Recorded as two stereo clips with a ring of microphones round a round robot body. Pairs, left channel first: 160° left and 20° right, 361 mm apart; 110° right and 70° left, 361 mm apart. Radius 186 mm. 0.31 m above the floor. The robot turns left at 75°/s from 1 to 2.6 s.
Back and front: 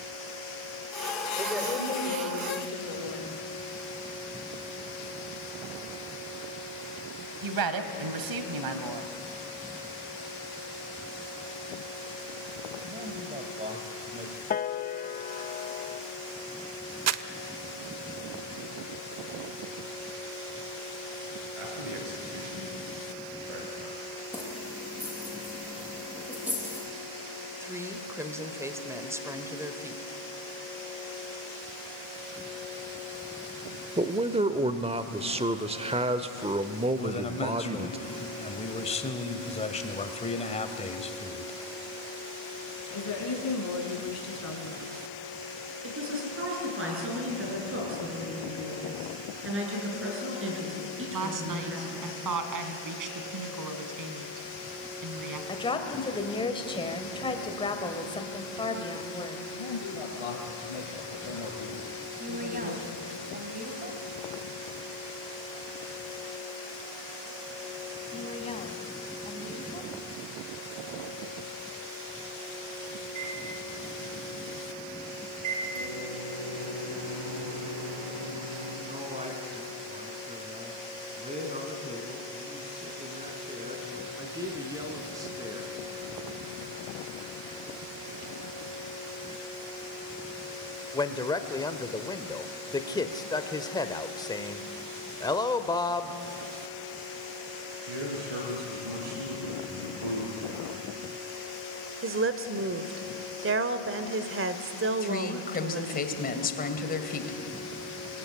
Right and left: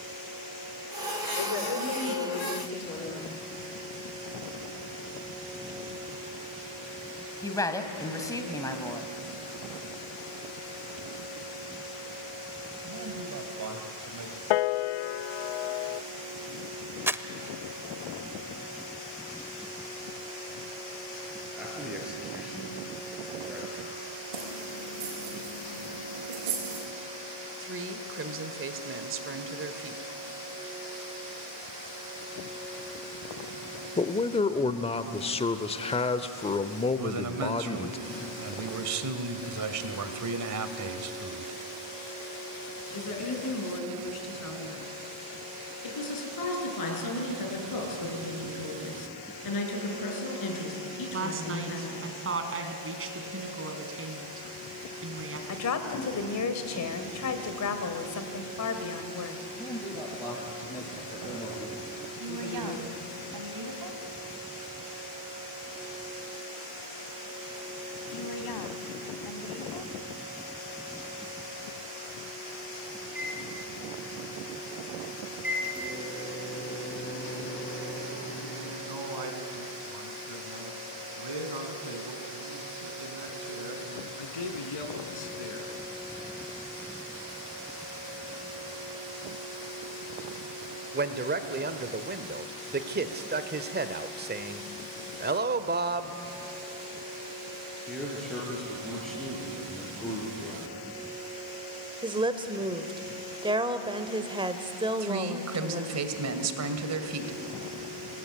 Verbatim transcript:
He read it and received me, my lord. Three crimson-faced men sprung to their feet. But whether or not the service has for a moment embodied it, and we were soon in possession of our three and a half days' food. Is there anything more you wish to tell me? It was a surprise to find so many other folks with the individuals, and I took a personal interest in each. Last night, I thought I had reached the pinnacle of attainment. In reality, I dropped into the nearest chair and tried to grapple with something far beyond words. When directly under the window, the kid stuck his head out, saying, "Hello, Bob." His lips moved. Darrell bent his head, still rolling. Three crimson-faced men sprang to their feet.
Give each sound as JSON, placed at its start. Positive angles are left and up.
{"t": 1.4, "sound": "a woman speaking", "azimuth_deg": -95, "distance_m": 8.5}
{"t": 7.4, "sound": "a woman speaking", "azimuth_deg": -30, "distance_m": 2.0}
{"t": 12.8, "sound": "a man speaking", "azimuth_deg": 45, "distance_m": 2.0}
{"t": 14.5, "sound": "a piano", "azimuth_deg": -135, "distance_m": 0.5}
{"t": 17.1, "sound": "crumpling", "azimuth_deg": -15, "distance_m": 0.7}
{"t": 21.5, "sound": "a man speaking", "azimuth_deg": -20, "distance_m": 5.5}
{"t": 24.3, "sound": "keys jangling", "azimuth_deg": 65, "distance_m": 7.0}
{"t": 27.6, "sound": "a woman speaking", "azimuth_deg": 55, "distance_m": 1.4}
{"t": 34.0, "sound": "a man speaking", "azimuth_deg": -65, "distance_m": 0.9}
{"t": 37.0, "sound": "a man speaking", "azimuth_deg": 90, "distance_m": 1.7}
{"t": 42.9, "sound": "a woman speaking", "azimuth_deg": -160, "distance_m": 4.0}
{"t": 45.8, "sound": "a woman speaking", "azimuth_deg": -80, "distance_m": 6.0}
{"t": 51.1, "sound": "a woman speaking", "azimuth_deg": 15, "distance_m": 2.5}
{"t": 55.5, "sound": "a woman speaking", "azimuth_deg": -130, "distance_m": 1.8}
{"t": 59.5, "sound": "a man speaking", "azimuth_deg": 175, "distance_m": 6.0}
{"t": 62.2, "sound": "a woman speaking", "azimuth_deg": 40, "distance_m": 3.0}
{"t": 68.1, "sound": "a woman speaking", "azimuth_deg": -130, "distance_m": 2.5}
{"t": 73.1, "sound": "a microwave", "azimuth_deg": -20, "distance_m": 5.5}
{"t": 78.9, "sound": "a man speaking", "azimuth_deg": 50, "distance_m": 3.5}
{"t": 84.2, "sound": "a man speaking", "azimuth_deg": -105, "distance_m": 3.5}
{"t": 90.9, "sound": "a man speaking", "azimuth_deg": 90, "distance_m": 1.1}
{"t": 97.9, "sound": "a man speaking", "azimuth_deg": -25, "distance_m": 6.5}
{"t": 102.0, "sound": "a woman speaking", "azimuth_deg": 0, "distance_m": 1.3}
{"t": 105.0, "sound": "a woman speaking", "azimuth_deg": 95, "distance_m": 2.0}